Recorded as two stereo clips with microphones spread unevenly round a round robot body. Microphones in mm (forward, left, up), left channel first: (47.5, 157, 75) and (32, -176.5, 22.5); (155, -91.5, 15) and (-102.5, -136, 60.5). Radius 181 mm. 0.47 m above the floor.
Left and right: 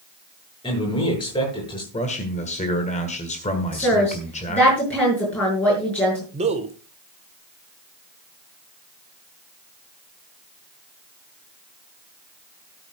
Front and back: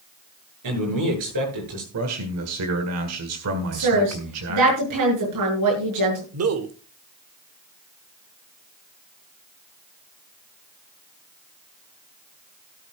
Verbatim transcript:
And when we expect it to... Brushing the cigarette ashes from my Sir, smoking jacket. That depends upon what you gent... No.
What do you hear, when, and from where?
0.6 s a man speaking: 165° left, 7 m
1.9 s a man speaking: 160° left, 1.9 m
3.7 s a woman speaking: 175° left, 7 m
6.3 s a man speaking: 155° right, 1.8 m